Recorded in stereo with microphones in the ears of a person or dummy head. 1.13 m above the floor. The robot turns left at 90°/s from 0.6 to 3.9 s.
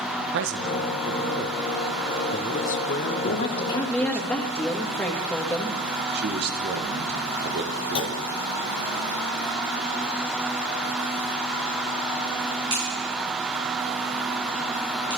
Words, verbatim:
Present. The little square woman. Apparently had a vacuum, Frank told them. She was thrown to the floor.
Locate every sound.
0.3 s a man speaking: 50° right (ahead or behind), 0.7 m; by 4.2 s 5° right (ahead or behind), 0.7 m
3.2 s a woman speaking: 75° left, 1.6 m; by 5.8 s 15° left, 1.6 m
6.1 s a man speaking: 50° right (ahead or behind), 0.9 m
8.0 s a clunk: 35° left (ahead or behind), 0.9 m
12.7 s a finger snap: 30° right (ahead or behind), 6 m